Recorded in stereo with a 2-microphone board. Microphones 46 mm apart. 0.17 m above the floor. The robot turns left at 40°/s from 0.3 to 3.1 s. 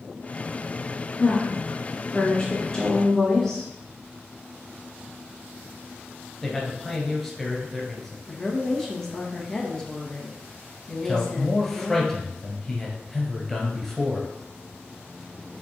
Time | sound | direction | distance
1.2 | a woman speaking | 85° left | 2 m
6.4 | a man speaking | 5° left (ahead or behind) | 2.5 m
8.3 | a woman speaking | 15° left (ahead or behind) | 2.5 m
11.1 | a man speaking | 10° left (ahead or behind) | 2.5 m